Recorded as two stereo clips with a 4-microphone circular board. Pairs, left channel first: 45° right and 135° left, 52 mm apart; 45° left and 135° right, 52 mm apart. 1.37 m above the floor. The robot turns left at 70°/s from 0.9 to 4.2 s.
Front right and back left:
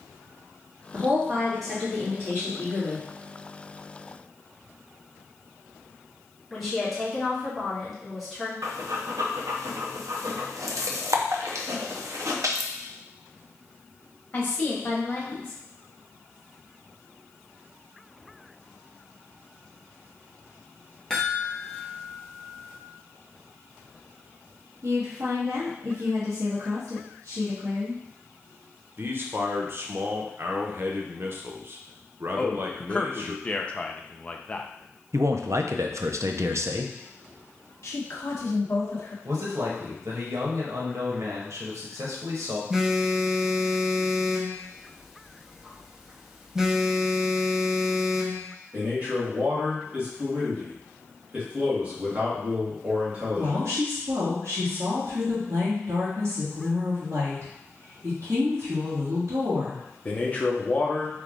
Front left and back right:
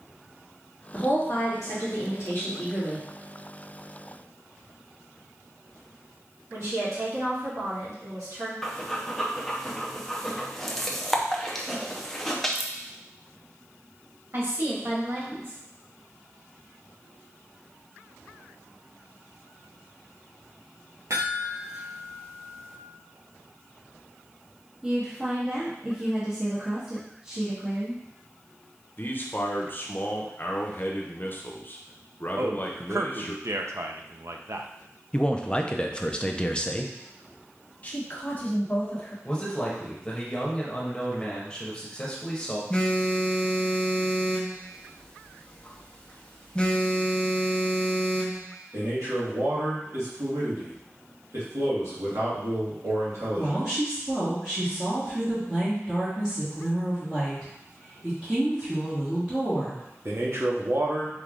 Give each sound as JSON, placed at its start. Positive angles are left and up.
{"t": 0.9, "sound": "a woman speaking", "azimuth_deg": 95, "distance_m": 2.0}
{"t": 6.5, "sound": "a woman speaking", "azimuth_deg": -130, "distance_m": 2.5}
{"t": 8.6, "sound": "breathing", "azimuth_deg": 130, "distance_m": 0.7}
{"t": 14.3, "sound": "a woman speaking", "azimuth_deg": -100, "distance_m": 1.8}
{"t": 21.1, "sound": "a chime", "azimuth_deg": -125, "distance_m": 1.3}
{"t": 24.8, "sound": "a woman speaking", "azimuth_deg": 145, "distance_m": 1.2}
{"t": 29.0, "sound": "a man speaking", "azimuth_deg": 95, "distance_m": 0.7}
{"t": 32.4, "sound": "a man speaking", "azimuth_deg": -110, "distance_m": 0.6}
{"t": 35.1, "sound": "a man speaking", "azimuth_deg": 115, "distance_m": 0.5}
{"t": 37.8, "sound": "a woman speaking", "azimuth_deg": -15, "distance_m": 1.0}
{"t": 39.2, "sound": "a man speaking", "azimuth_deg": 115, "distance_m": 1.3}
{"t": 42.7, "sound": "a phone buzzing", "azimuth_deg": 70, "distance_m": 0.7}
{"t": 48.7, "sound": "a man speaking", "azimuth_deg": -160, "distance_m": 2.5}
{"t": 53.4, "sound": "a woman speaking", "azimuth_deg": 150, "distance_m": 1.7}
{"t": 60.0, "sound": "a man speaking", "azimuth_deg": -105, "distance_m": 1.0}